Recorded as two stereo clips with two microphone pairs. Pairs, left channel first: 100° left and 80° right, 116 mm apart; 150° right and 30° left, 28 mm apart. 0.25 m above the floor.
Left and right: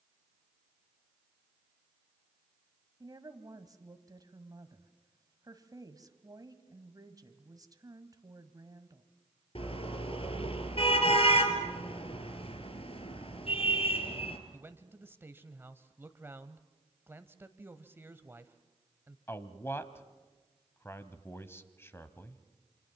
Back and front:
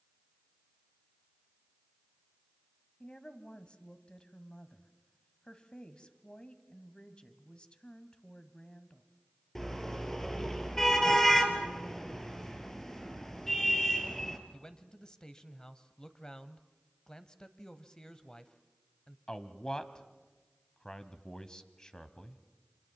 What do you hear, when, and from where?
3.0 s a woman speaking: 115° right, 1.6 m
9.6 s a car horn: 135° left, 2.5 m
14.5 s a man speaking: 125° right, 1.0 m
19.3 s a man speaking: 160° left, 1.3 m